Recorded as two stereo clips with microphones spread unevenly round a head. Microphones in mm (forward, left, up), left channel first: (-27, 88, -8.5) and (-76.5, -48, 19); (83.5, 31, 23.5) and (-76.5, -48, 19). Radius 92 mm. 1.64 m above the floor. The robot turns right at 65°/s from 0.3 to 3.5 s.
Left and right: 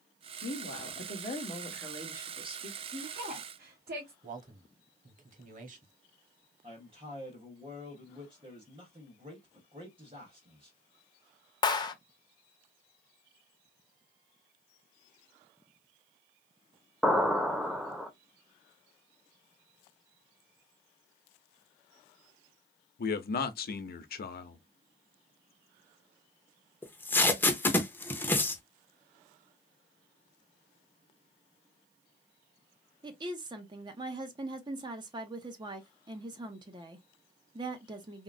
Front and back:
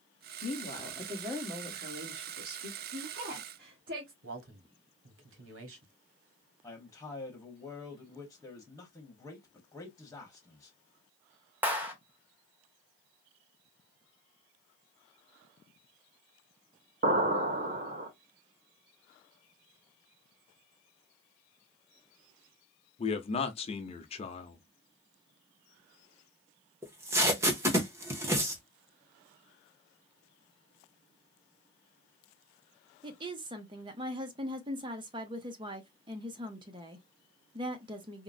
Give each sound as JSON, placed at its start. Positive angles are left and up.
{"t": 0.4, "sound": "a woman speaking", "azimuth_deg": 65, "distance_m": 1.1}
{"t": 2.9, "sound": "a woman speaking", "azimuth_deg": -150, "distance_m": 1.2}
{"t": 4.2, "sound": "a man speaking", "azimuth_deg": -140, "distance_m": 1.3}
{"t": 6.6, "sound": "a man speaking", "azimuth_deg": -50, "distance_m": 1.0}
{"t": 11.6, "sound": "a clap", "azimuth_deg": 130, "distance_m": 0.6}
{"t": 17.0, "sound": "an explosion", "azimuth_deg": 175, "distance_m": 0.6}
{"t": 23.0, "sound": "a man speaking", "azimuth_deg": 85, "distance_m": 0.6}
{"t": 26.8, "sound": "tape being pulled", "azimuth_deg": 155, "distance_m": 0.7}
{"t": 33.0, "sound": "a woman speaking", "azimuth_deg": -100, "distance_m": 0.6}